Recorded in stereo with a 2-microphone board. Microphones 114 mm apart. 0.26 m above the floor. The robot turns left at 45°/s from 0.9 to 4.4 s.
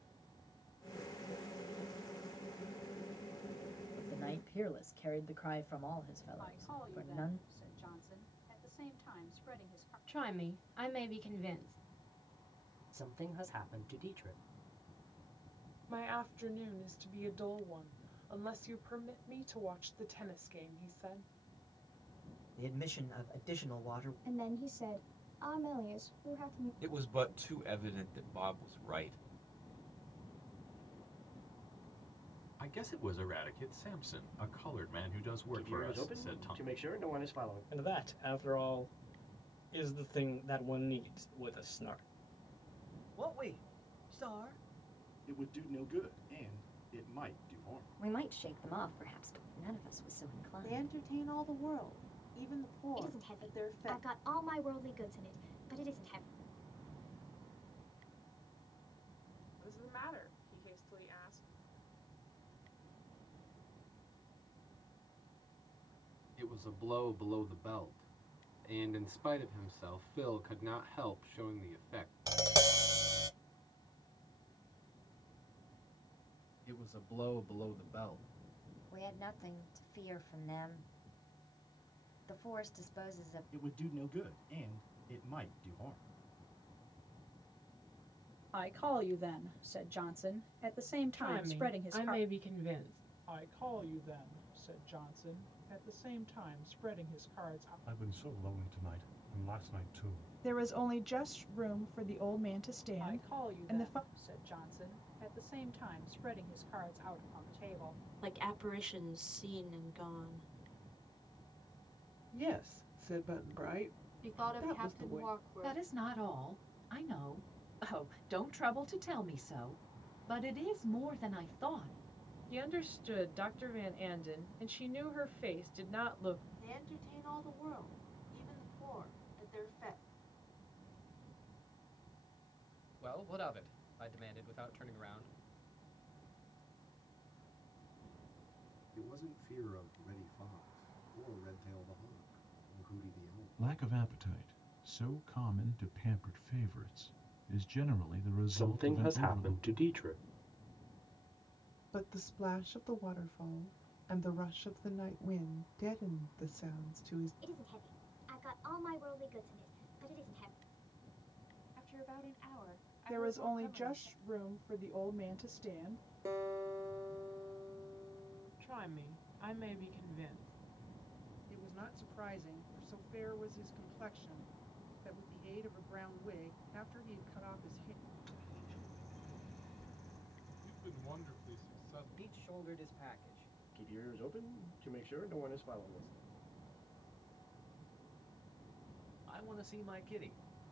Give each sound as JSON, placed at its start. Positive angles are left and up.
{"t": 4.0, "sound": "a man speaking", "side_deg": 25, "distance_m": 1.0}
{"t": 6.4, "sound": "a woman speaking", "side_deg": 25, "distance_m": 2.0}
{"t": 10.1, "sound": "a woman speaking", "side_deg": 5, "distance_m": 1.5}
{"t": 12.9, "sound": "a woman speaking", "side_deg": -25, "distance_m": 1.5}
{"t": 15.9, "sound": "a woman speaking", "side_deg": -20, "distance_m": 1.3}
{"t": 22.6, "sound": "a man speaking", "side_deg": 25, "distance_m": 1.5}
{"t": 24.2, "sound": "a woman speaking", "side_deg": -20, "distance_m": 1.7}
{"t": 26.8, "sound": "a man speaking", "side_deg": -15, "distance_m": 1.1}
{"t": 32.6, "sound": "a man speaking", "side_deg": 20, "distance_m": 2.5}
{"t": 35.5, "sound": "a man speaking", "side_deg": -5, "distance_m": 2.0}
{"t": 37.7, "sound": "a man speaking", "side_deg": 35, "distance_m": 1.4}
{"t": 43.2, "sound": "a man speaking", "side_deg": -10, "distance_m": 1.2}
{"t": 45.3, "sound": "a man speaking", "side_deg": 10, "distance_m": 1.9}
{"t": 48.0, "sound": "a woman speaking", "side_deg": 15, "distance_m": 1.3}
{"t": 50.6, "sound": "a woman speaking", "side_deg": 30, "distance_m": 1.2}
{"t": 53.0, "sound": "a woman speaking", "side_deg": 0, "distance_m": 2.0}
{"t": 59.6, "sound": "a woman speaking", "side_deg": 35, "distance_m": 1.3}
{"t": 66.4, "sound": "a man speaking", "side_deg": -15, "distance_m": 1.9}
{"t": 72.3, "sound": "tapping", "side_deg": -30, "distance_m": 1.3}
{"t": 76.7, "sound": "a man speaking", "side_deg": 25, "distance_m": 1.0}
{"t": 78.9, "sound": "a woman speaking", "side_deg": 30, "distance_m": 1.2}
{"t": 83.5, "sound": "a man speaking", "side_deg": 15, "distance_m": 1.5}
{"t": 88.5, "sound": "a woman speaking", "side_deg": -20, "distance_m": 1.2}
{"t": 91.2, "sound": "a woman speaking", "side_deg": -15, "distance_m": 1.3}
{"t": 93.3, "sound": "a woman speaking", "side_deg": -20, "distance_m": 1.5}
{"t": 97.9, "sound": "a man speaking", "side_deg": -15, "distance_m": 1.6}
{"t": 100.4, "sound": "a woman speaking", "side_deg": 0, "distance_m": 0.9}
{"t": 103.0, "sound": "a woman speaking", "side_deg": -15, "distance_m": 1.9}
{"t": 108.2, "sound": "a woman speaking", "side_deg": -5, "distance_m": 1.9}
{"t": 112.3, "sound": "a woman speaking", "side_deg": -15, "distance_m": 1.4}
{"t": 114.2, "sound": "a woman speaking", "side_deg": -15, "distance_m": 2.0}
{"t": 115.6, "sound": "a woman speaking", "side_deg": -5, "distance_m": 1.3}
{"t": 122.5, "sound": "a woman speaking", "side_deg": -15, "distance_m": 1.1}
{"t": 126.6, "sound": "a woman speaking", "side_deg": 15, "distance_m": 2.5}
{"t": 133.0, "sound": "a man speaking", "side_deg": 5, "distance_m": 0.9}
{"t": 138.9, "sound": "a man speaking", "side_deg": 25, "distance_m": 2.0}
{"t": 143.6, "sound": "a man speaking", "side_deg": -5, "distance_m": 1.8}
{"t": 148.5, "sound": "a woman speaking", "side_deg": -10, "distance_m": 2.0}
{"t": 151.9, "sound": "a woman speaking", "side_deg": 25, "distance_m": 1.5}
{"t": 157.4, "sound": "a woman speaking", "side_deg": -15, "distance_m": 2.0}
{"t": 161.8, "sound": "a woman speaking", "side_deg": 5, "distance_m": 2.0}
{"t": 163.1, "sound": "a woman speaking", "side_deg": -20, "distance_m": 1.5}
{"t": 166.2, "sound": "a guitar", "side_deg": -30, "distance_m": 1.0}
{"t": 168.6, "sound": "a woman speaking", "side_deg": -15, "distance_m": 1.2}
{"t": 171.5, "sound": "a woman speaking", "side_deg": -10, "distance_m": 1.4}
{"t": 178.0, "sound": "a microwave", "side_deg": 5, "distance_m": 1.3}
{"t": 180.6, "sound": "a man speaking", "side_deg": 20, "distance_m": 2.5}
{"t": 182.2, "sound": "a man speaking", "side_deg": 20, "distance_m": 1.6}
{"t": 183.8, "sound": "a man speaking", "side_deg": 15, "distance_m": 0.9}
{"t": 189.3, "sound": "a man speaking", "side_deg": -10, "distance_m": 1.1}